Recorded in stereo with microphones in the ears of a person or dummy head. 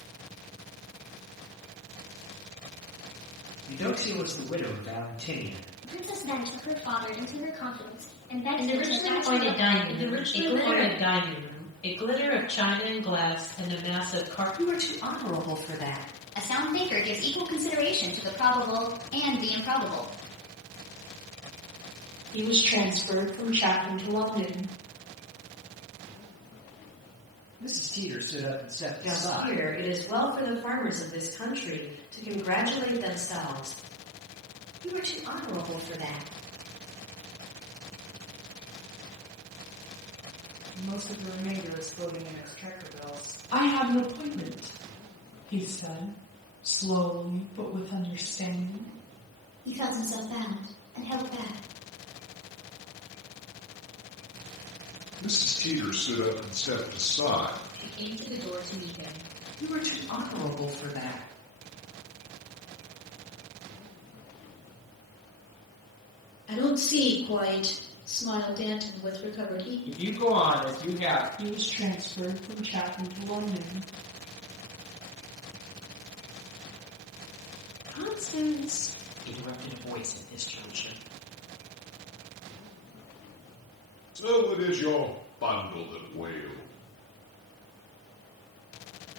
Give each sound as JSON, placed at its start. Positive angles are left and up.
{"t": 3.7, "sound": "a man speaking", "side_deg": 40, "distance_m": 0.5}
{"t": 5.8, "sound": "a woman speaking", "side_deg": 30, "distance_m": 1.4}
{"t": 8.6, "sound": "a woman speaking", "side_deg": 35, "distance_m": 1.3}
{"t": 9.9, "sound": "a woman speaking", "side_deg": 30, "distance_m": 1.3}
{"t": 14.6, "sound": "a woman speaking", "side_deg": 45, "distance_m": 1.3}
{"t": 16.4, "sound": "a woman speaking", "side_deg": 60, "distance_m": 1.0}
{"t": 22.3, "sound": "a woman speaking", "side_deg": -25, "distance_m": 1.3}
{"t": 27.6, "sound": "a man speaking", "side_deg": -35, "distance_m": 1.4}
{"t": 29.0, "sound": "a woman speaking", "side_deg": 15, "distance_m": 1.3}
{"t": 34.8, "sound": "a woman speaking", "side_deg": -40, "distance_m": 1.4}
{"t": 40.7, "sound": "a woman speaking", "side_deg": -45, "distance_m": 1.4}
{"t": 43.5, "sound": "a woman speaking", "side_deg": 35, "distance_m": 1.4}
{"t": 49.6, "sound": "a woman speaking", "side_deg": -25, "distance_m": 1.0}
{"t": 55.2, "sound": "a man speaking", "side_deg": 60, "distance_m": 0.6}
{"t": 57.8, "sound": "a woman speaking", "side_deg": -35, "distance_m": 1.2}
{"t": 59.6, "sound": "a woman speaking", "side_deg": 70, "distance_m": 0.9}
{"t": 66.5, "sound": "a woman speaking", "side_deg": 45, "distance_m": 0.9}
{"t": 69.9, "sound": "a woman speaking", "side_deg": 30, "distance_m": 1.5}
{"t": 71.4, "sound": "a woman speaking", "side_deg": -40, "distance_m": 1.4}
{"t": 77.9, "sound": "a woman speaking", "side_deg": 80, "distance_m": 0.6}
{"t": 84.2, "sound": "a man speaking", "side_deg": 75, "distance_m": 0.5}